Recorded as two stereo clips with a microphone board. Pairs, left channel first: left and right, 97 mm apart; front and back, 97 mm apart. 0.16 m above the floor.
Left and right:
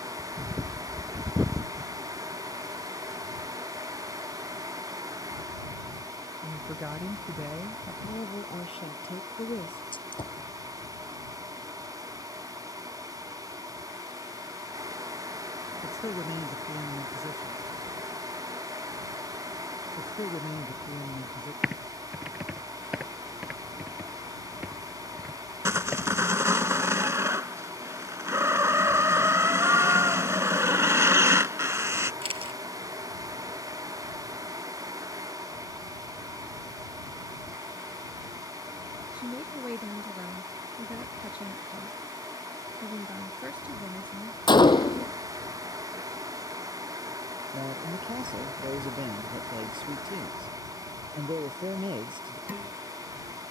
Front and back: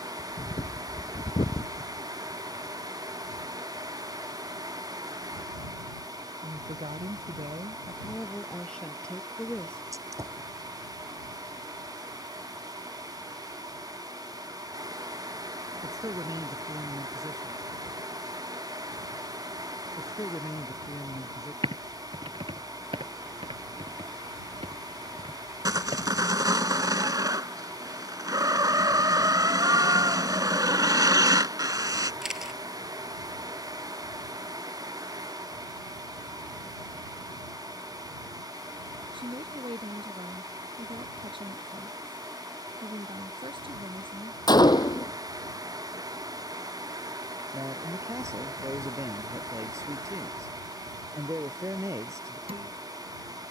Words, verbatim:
I forgot him today. However, I shall take the risk. It still remains a preliminary position. It still remains a preliminary position. She made her way down to them without touching the cloth, having gone first to Venison. Now, in the castle, there was a band that played sweet tunes, and there were fair maids to the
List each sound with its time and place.
0.2 s breathing: 10° right
6.4 s a woman speaking: 170° right
8.0 s a woman speaking: 80° left
9.9 s a gunshot: 125° left
15.8 s a man speaking: 140° left
20.0 s a man speaking: 60° left
21.6 s typing on a keyboard: 175° right
25.6 s sawing: 145° right
32.2 s a camera shutter: 95° right
39.1 s a woman speaking: 165° right
44.5 s a gunshot: 45° left
47.5 s a man speaking: 125° right
52.5 s dishes clattering: 165° right